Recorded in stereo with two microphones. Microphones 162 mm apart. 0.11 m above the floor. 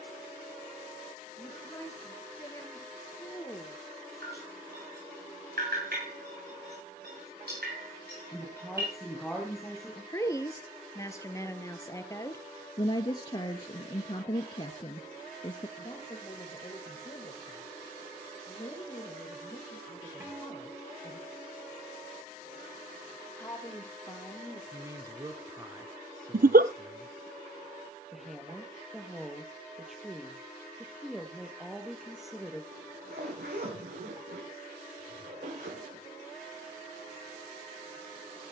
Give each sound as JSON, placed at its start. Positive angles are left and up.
{"t": 1.4, "sound": "a woman speaking", "side_deg": 15, "distance_m": 2.0}
{"t": 4.2, "sound": "dripping", "side_deg": -80, "distance_m": 8.0}
{"t": 8.3, "sound": "a woman speaking", "side_deg": 5, "distance_m": 4.0}
{"t": 10.1, "sound": "a woman speaking", "side_deg": 20, "distance_m": 1.8}
{"t": 12.8, "sound": "a woman speaking", "side_deg": 30, "distance_m": 1.4}
{"t": 15.8, "sound": "a woman speaking", "side_deg": 35, "distance_m": 3.5}
{"t": 20.2, "sound": "a guitar", "side_deg": -15, "distance_m": 6.5}
{"t": 23.4, "sound": "a woman speaking", "side_deg": 10, "distance_m": 4.5}
{"t": 24.7, "sound": "a man speaking", "side_deg": -20, "distance_m": 1.7}
{"t": 26.3, "sound": "a giggle", "side_deg": -70, "distance_m": 0.8}
{"t": 28.1, "sound": "a woman speaking", "side_deg": 0, "distance_m": 2.5}
{"t": 32.7, "sound": "a zipper", "side_deg": -75, "distance_m": 6.0}